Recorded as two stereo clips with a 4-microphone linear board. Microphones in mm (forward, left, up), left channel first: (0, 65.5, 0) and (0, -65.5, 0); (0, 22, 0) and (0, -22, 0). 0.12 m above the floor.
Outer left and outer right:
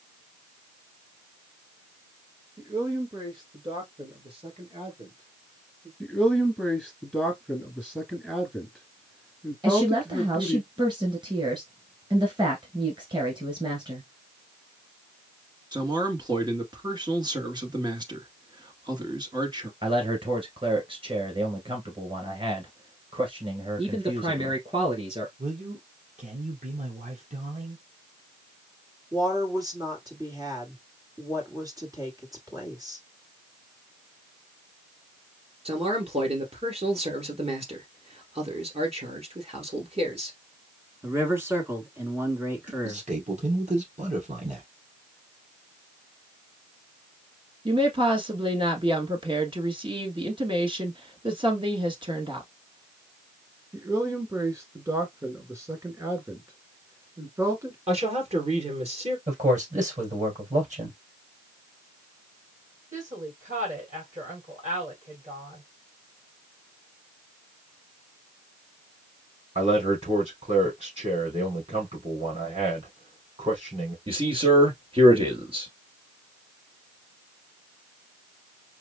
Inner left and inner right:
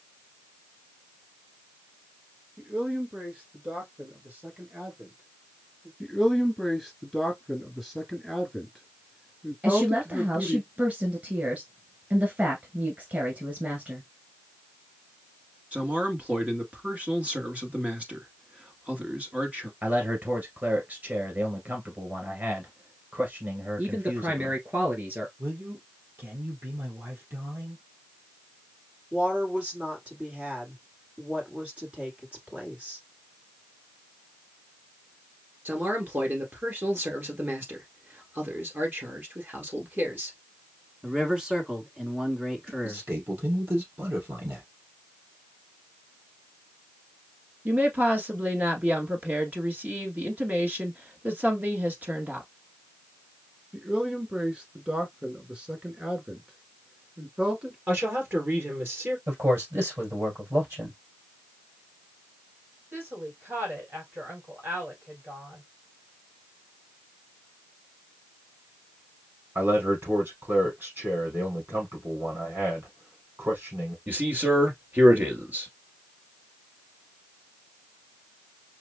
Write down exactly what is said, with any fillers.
The early embraced the doctrine of the Second Advent. The early embraced the doctrine of the Second Advent. As she left the house, she burst into tears, and the fact Mewks carried to his master. Some are employed in the personal service of the master. Others are charged. I led her towards Cleric's chair, the only comfortable one I had, questioning her Even the primary qualities are... Will you... Can you be my wife, darling? Water was not to be had. What was to take its place? Some are employed in the personal service of the master. Others are charged with household cares. The river circled in one great curve. Stapleton with his butterfly net. You may possibly not be unprepared to receive the intimation that something has turned up. He early embraced the doctrine of the Second Advent, and felt it. I shall have to read him a series. Of course, this was the work of Lottchen. Cicely caught it after Uncle Alec had gone. I led her towards Cleric's chair, the only comfortable one I had, questioning. You see, sir, here it is.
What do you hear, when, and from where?
2.6 s a man speaking: 20° right (ahead or behind), 1.8 m; by 5.9 s 55° right (ahead or behind), 3 m
6.0 s a man speaking: 5° right (ahead or behind), 1.4 m
9.6 s a woman speaking: 35° right (ahead or behind), 1.5 m
15.7 s a man speaking: 30° right (ahead or behind), 1.3 m
19.8 s a man speaking: 40° right (ahead or behind), 1.6 m
23.8 s a man speaking: 40° right (ahead or behind), 3 m
25.4 s a man speaking: 65° right (ahead or behind), 3 m
29.1 s a woman speaking: 25° right (ahead or behind), 1.6 m
35.6 s a man speaking: 50° right (ahead or behind), 1.8 m
41.0 s a man speaking: 20° right (ahead or behind), 1.3 m
42.7 s a man speaking: 65° right (ahead or behind), 3.5 m
47.6 s a woman speaking: 40° right (ahead or behind), 1.4 m
53.7 s a man speaking: 20° right (ahead or behind), 1.2 m
57.9 s a woman speaking: 50° right (ahead or behind), 2.5 m
59.3 s a man speaking: 70° right (ahead or behind), 4 m
62.9 s a woman speaking: 70° right (ahead or behind), 4 m
69.5 s a man speaking: 55° right (ahead or behind), 4 m
74.1 s a man speaking: 45° right (ahead or behind), 1.7 m